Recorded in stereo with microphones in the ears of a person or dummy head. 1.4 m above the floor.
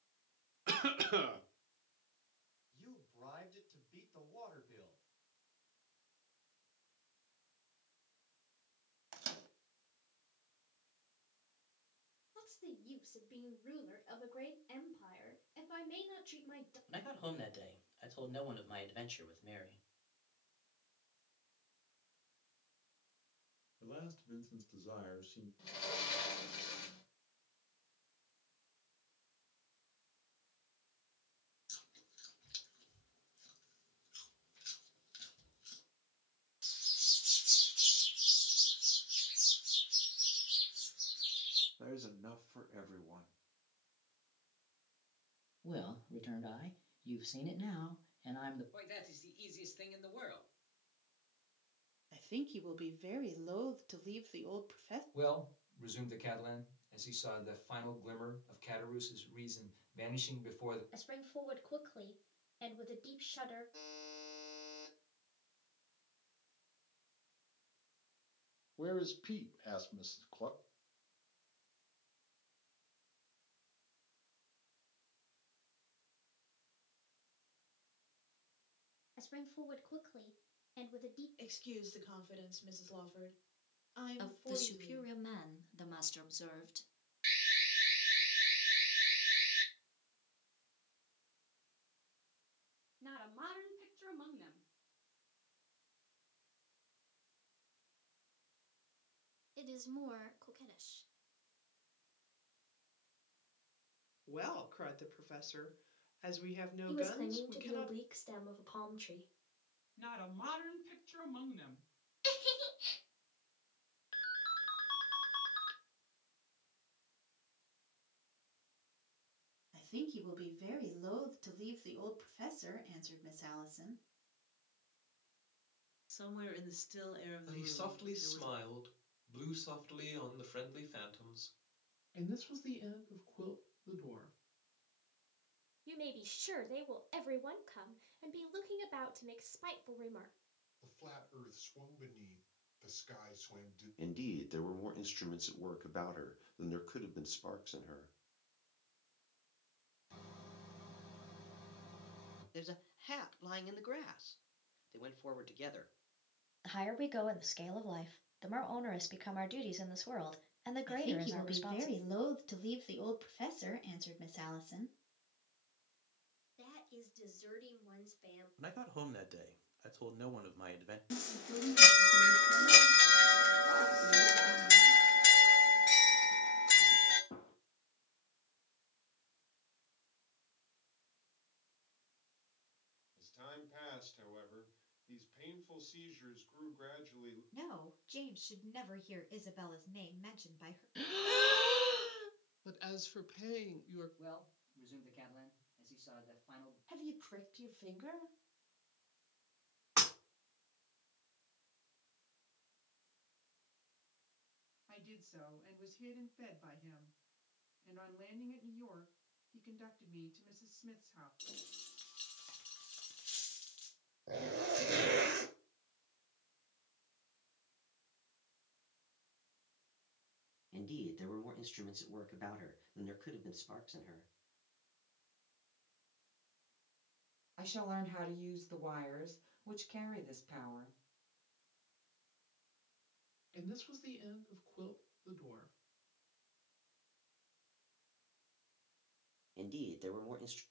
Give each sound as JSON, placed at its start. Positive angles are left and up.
{"t": 0.7, "sound": "a cough", "side_deg": -50, "distance_m": 0.6}
{"t": 2.7, "sound": "a man speaking", "side_deg": 70, "distance_m": 2.0}
{"t": 9.1, "sound": "a microwave", "side_deg": -75, "distance_m": 0.6}
{"t": 12.3, "sound": "a woman speaking", "side_deg": 35, "distance_m": 1.1}
{"t": 16.9, "sound": "a man speaking", "side_deg": 40, "distance_m": 1.8}
{"t": 23.8, "sound": "a man speaking", "side_deg": 45, "distance_m": 1.1}
{"t": 25.6, "sound": "a sliding door", "side_deg": 35, "distance_m": 1.1}
{"t": 31.7, "sound": "chewing", "side_deg": 60, "distance_m": 1.3}
{"t": 36.6, "sound": "a bird", "side_deg": -5, "distance_m": 0.9}
{"t": 41.8, "sound": "a man speaking", "side_deg": -20, "distance_m": 0.5}
{"t": 45.6, "sound": "a man speaking", "side_deg": 25, "distance_m": 1.3}
{"t": 48.7, "sound": "a man speaking", "side_deg": 60, "distance_m": 1.8}
{"t": 52.1, "sound": "a woman speaking", "side_deg": -35, "distance_m": 0.5}
{"t": 55.1, "sound": "a man speaking", "side_deg": 65, "distance_m": 2.0}
{"t": 60.9, "sound": "a woman speaking", "side_deg": 25, "distance_m": 1.2}
{"t": 63.7, "sound": "a buzzer", "side_deg": -15, "distance_m": 1.5}
{"t": 68.8, "sound": "a man speaking", "side_deg": 20, "distance_m": 0.6}
{"t": 79.2, "sound": "a woman speaking", "side_deg": 70, "distance_m": 0.6}
{"t": 81.4, "sound": "a woman speaking", "side_deg": 45, "distance_m": 1.9}
{"t": 84.2, "sound": "a woman speaking", "side_deg": 65, "distance_m": 0.8}
{"t": 87.2, "sound": "an alarm", "side_deg": -50, "distance_m": 1.0}
{"t": 93.0, "sound": "a woman speaking", "side_deg": -15, "distance_m": 0.7}
{"t": 99.6, "sound": "a woman speaking", "side_deg": -70, "distance_m": 0.6}
{"t": 104.3, "sound": "a woman speaking", "side_deg": 50, "distance_m": 1.0}
{"t": 106.9, "sound": "a woman speaking", "side_deg": 10, "distance_m": 1.5}
{"t": 110.0, "sound": "a woman speaking", "side_deg": 70, "distance_m": 2.5}
{"t": 112.2, "sound": "a giggle", "side_deg": 60, "distance_m": 1.7}
{"t": 114.1, "sound": "a ringtone", "side_deg": 25, "distance_m": 0.5}
{"t": 119.7, "sound": "a woman speaking", "side_deg": -50, "distance_m": 1.5}
{"t": 126.1, "sound": "a woman speaking", "side_deg": 60, "distance_m": 1.1}
{"t": 127.5, "sound": "a man speaking", "side_deg": 40, "distance_m": 1.8}
{"t": 132.1, "sound": "a woman speaking", "side_deg": 60, "distance_m": 1.3}
{"t": 135.9, "sound": "a woman speaking", "side_deg": -55, "distance_m": 0.7}
{"t": 140.8, "sound": "a man speaking", "side_deg": 55, "distance_m": 2.0}
{"t": 144.0, "sound": "a man speaking", "side_deg": 30, "distance_m": 0.5}
{"t": 150.1, "sound": "a microwave", "side_deg": 70, "distance_m": 2.0}
{"t": 152.5, "sound": "a man speaking", "side_deg": 55, "distance_m": 0.7}
{"t": 156.6, "sound": "a woman speaking", "side_deg": 5, "distance_m": 0.8}
{"t": 160.9, "sound": "a woman speaking", "side_deg": 30, "distance_m": 1.5}
{"t": 166.6, "sound": "a woman speaking", "side_deg": 75, "distance_m": 1.4}
{"t": 168.6, "sound": "a man speaking", "side_deg": -55, "distance_m": 0.5}
{"t": 171.1, "sound": "a chime", "side_deg": 55, "distance_m": 0.8}
{"t": 177.3, "sound": "a gunshot", "side_deg": 30, "distance_m": 0.5}
{"t": 183.2, "sound": "a man speaking", "side_deg": 35, "distance_m": 1.9}
{"t": 187.5, "sound": "a woman speaking", "side_deg": 20, "distance_m": 1.2}
{"t": 190.9, "sound": "a gasp", "side_deg": 10, "distance_m": 0.7}
{"t": 192.7, "sound": "a woman speaking", "side_deg": 85, "distance_m": 0.5}
{"t": 194.2, "sound": "a man speaking", "side_deg": 5, "distance_m": 1.2}
{"t": 196.9, "sound": "a woman speaking", "side_deg": -5, "distance_m": 1.1}
{"t": 200.0, "sound": "breaking glass", "side_deg": -15, "distance_m": 1.9}
{"t": 204.9, "sound": "a woman speaking", "side_deg": 5, "distance_m": 1.9}
{"t": 211.4, "sound": "a dropped coin", "side_deg": 10, "distance_m": 1.3}
{"t": 214.3, "sound": "a zipper", "side_deg": -50, "distance_m": 0.7}
{"t": 220.7, "sound": "a man speaking", "side_deg": 20, "distance_m": 1.2}
{"t": 227.6, "sound": "a woman speaking", "side_deg": -45, "distance_m": 1.4}
{"t": 233.5, "sound": "a woman speaking", "side_deg": 60, "distance_m": 2.0}
{"t": 239.6, "sound": "a man speaking", "side_deg": -30, "distance_m": 0.6}